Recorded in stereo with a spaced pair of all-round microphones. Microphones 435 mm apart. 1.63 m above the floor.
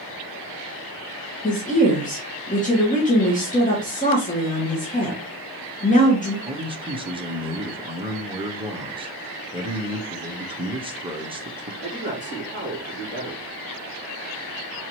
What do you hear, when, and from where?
1.4 s a woman speaking: 20° left (ahead or behind), 1.7 m
6.5 s a man speaking: 10° right (ahead or behind), 1.1 m
11.8 s a man speaking: 25° left (ahead or behind), 3.5 m